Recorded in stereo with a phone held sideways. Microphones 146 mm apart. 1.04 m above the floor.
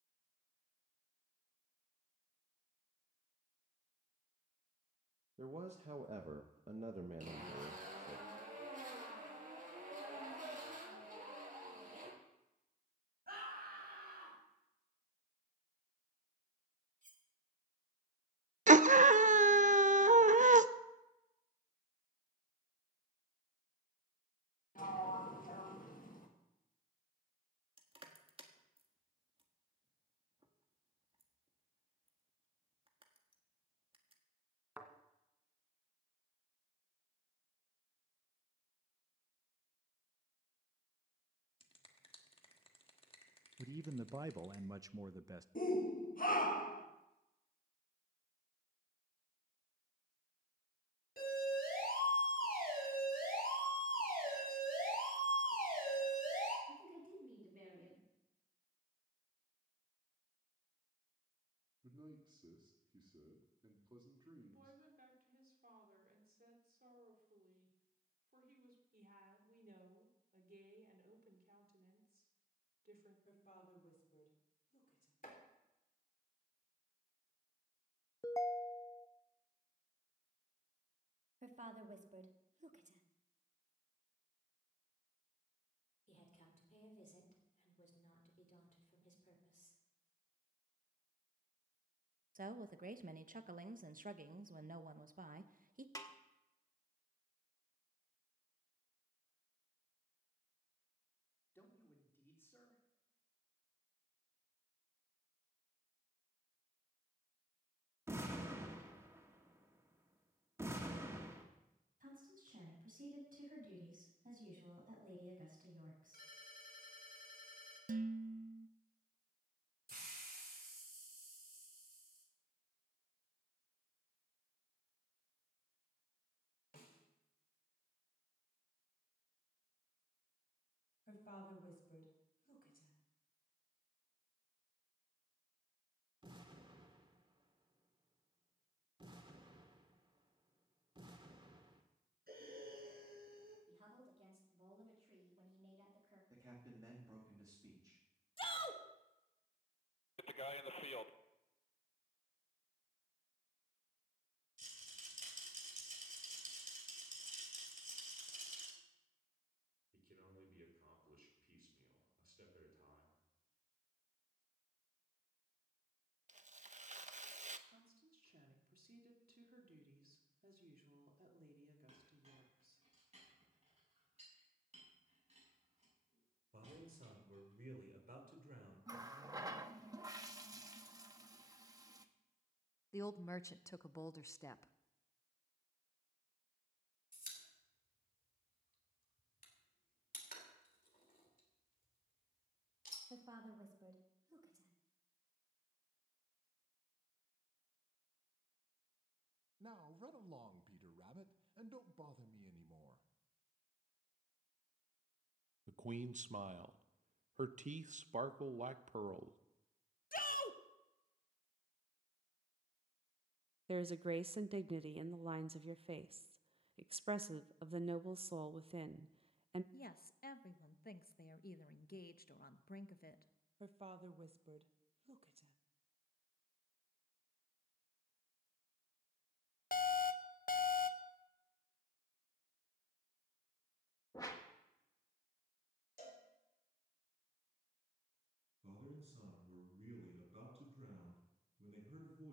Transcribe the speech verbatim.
There was, however, another man on board that But even the Bible and much more the best. Ooh, ha! I think I did mean to marry him. Good night, sis, he said, and pleasant dreams. Boy went back to his father and said sorrowfully, for he was he had, we know, a gay and open countenance. Different. Her father whispered, "Look at him." Her father whispered, "Look at him." He had come to pay a visit and was not to be daunted from his purpose. So, with a great many chucklings and shruggings when no one was by, he... Don't you indeed, sir? Constance Chen proceeded to her duties, as usual, at Lady Augusta York's. Her father whispered, "Look at him." He huddled against the bole of a tree when he made out the kirk. The captain then broke into speech. Get the guy in the field. It can only be accomplished piecemeal, a step at a time. Constance Channing proceeded to her duties, as usual, at Lady Augusta York's. Father and son were really about to drown. The old merchant took a bolder step. Her father whispered, "Look at him." Now run along, Peter Rabbit, and don't bother me anymore. The Queen smiled. Her teeth sparkled like pearls. There is a grace and dignity in the lines of your face, expressive of the noble soul within. And yes, everyone thinks they are either engaged or on the brink of it. Her father whispered, "Look at him." Father and son were really about to drown when they heard a voice.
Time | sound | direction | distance
5.4 | a man speaking | 45° right (ahead or behind) | 0.8 m
7.2 | a zipper | 55° right (ahead or behind) | 7.5 m
13.3 | a scream | 85° right | 5.5 m
17.0 | cutlery clinking | 55° right (ahead or behind) | 1.4 m
18.7 | a scream | 55° right (ahead or behind) | 0.6 m
24.8 | a sliding door | 60° left (ahead or behind) | 1.7 m
27.8 | crushing | 35° right (ahead or behind) | 1.5 m
34.8 | a thud | 10° right (ahead or behind) | 2 m
41.6 | a finger snap | 35° left (ahead or behind) | 1.4 m
43.6 | a man speaking | 25° right (ahead or behind) | 0.5 m
45.5 | a shout | 65° left (ahead or behind) | 1.5 m
51.2 | a siren | 85° left | 7.5 m
56.7 | a woman speaking | 60° right (ahead or behind) | 8.5 m
61.8 | a man speaking | 30° right (ahead or behind) | 1.6 m
64.4 | a woman speaking | 80° right | 3.5 m
68.9 | a woman speaking | 75° right (ahead or behind) | 3 m
73.2 | a woman speaking | 65° left (ahead or behind) | 3.5 m
75.2 | chopping | 65° left (ahead or behind) | 3.5 m
78.2 | a ringtone | 20° left (ahead or behind) | 0.5 m
81.4 | a woman speaking | 50° right (ahead or behind) | 1.5 m
86.1 | a woman speaking | 55° left (ahead or behind) | 3 m
92.3 | a woman speaking | 65° right (ahead or behind) | 0.9 m
96.0 | a snare drum | 25° left (ahead or behind) | 1.1 m
101.5 | a man speaking | 15° left (ahead or behind) | 3.5 m
108.1 | an explosion | 15° right (ahead or behind) | 2 m
112.0 | a woman speaking | 65° right (ahead or behind) | 7.5 m
116.1 | a ringtone | 80° left | 7 m
117.9 | dishes clattering | 65° right (ahead or behind) | 0.5 m
119.9 | a hiss | 80° right | 3.5 m
126.7 | a snare drum | 70° left (ahead or behind) | 2 m
131.1 | a woman speaking | 75° left (ahead or behind) | 5 m
136.2 | an explosion | 35° right (ahead or behind) | 2.0 m
142.3 | breathing | 85° right | 6.5 m
143.7 | a woman speaking | 45° right (ahead or behind) | 3 m
146.3 | a man speaking | 25° right (ahead or behind) | 2.5 m
148.4 | a shout | 35° left (ahead or behind) | 1.6 m
150.2 | a man speaking | 40° left (ahead or behind) | 0.7 m
154.6 | a rattle | 60° right (ahead or behind) | 3 m
159.9 | a man speaking | 80° right | 4.5 m
166.3 | tearing paper | 50° right (ahead or behind) | 0.7 m
167.7 | a woman speaking | 70° right (ahead or behind) | 2.5 m
171.9 | a clink | 45° right (ahead or behind) | 6.5 m
176.5 | a man speaking | 75° right (ahead or behind) | 3 m
178.9 | a running tap | 25° right (ahead or behind) | 0.9 m
182.9 | a woman speaking | 20° left (ahead or behind) | 0.5 m
187.1 | a pop | 65° left (ahead or behind) | 3 m
193.1 | a woman speaking | 25° right (ahead or behind) | 1.6 m
199.6 | a man speaking | 35° right (ahead or behind) | 0.7 m
205.7 | a man speaking | 55° right (ahead or behind) | 0.6 m
210.1 | a shout | 65° left (ahead or behind) | 0.8 m
213.7 | a woman speaking | 40° right (ahead or behind) | 0.5 m
219.7 | a woman speaking | 80° left | 0.7 m
223.6 | a woman speaking | 40° right (ahead or behind) | 0.8 m
229.7 | an alarm | 65° left (ahead or behind) | 0.6 m
234.1 | a whoosh | 25° left (ahead or behind) | 1.5 m
236.0 | a cowbell | 70° left (ahead or behind) | 4 m
238.6 | a man speaking | 45° right (ahead or behind) | 8.5 m